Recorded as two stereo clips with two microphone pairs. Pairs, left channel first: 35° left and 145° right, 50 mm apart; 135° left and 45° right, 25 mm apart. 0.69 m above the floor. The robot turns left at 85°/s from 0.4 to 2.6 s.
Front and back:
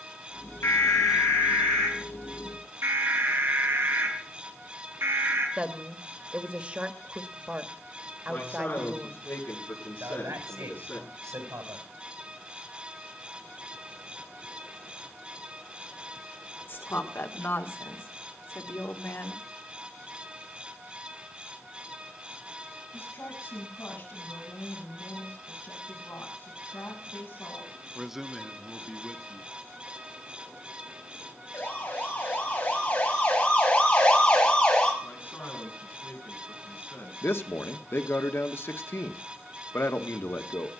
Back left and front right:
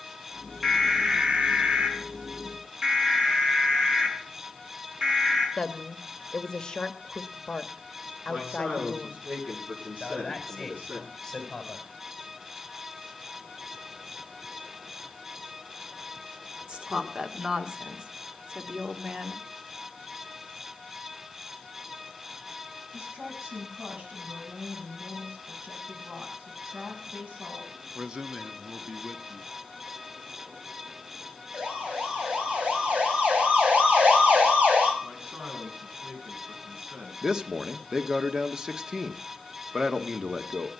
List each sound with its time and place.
0.6 s an alarm: 55° left, 9 m; by 5.5 s 110° right, 9 m
5.6 s a woman speaking: 160° left, 1.3 m
8.3 s a man speaking: 20° right, 10 m
10.0 s a man speaking: 145° right, 4.5 m
16.7 s a woman speaking: straight ahead, 2 m
22.9 s a woman speaking: 10° right, 6.5 m
27.9 s a man speaking: 75° right, 1.0 m
31.5 s a siren: 15° right, 6 m; by 34.9 s 35° right, 6.5 m
35.0 s a man speaking: 15° right, 7.5 m
37.2 s a man speaking: 10° left, 1.3 m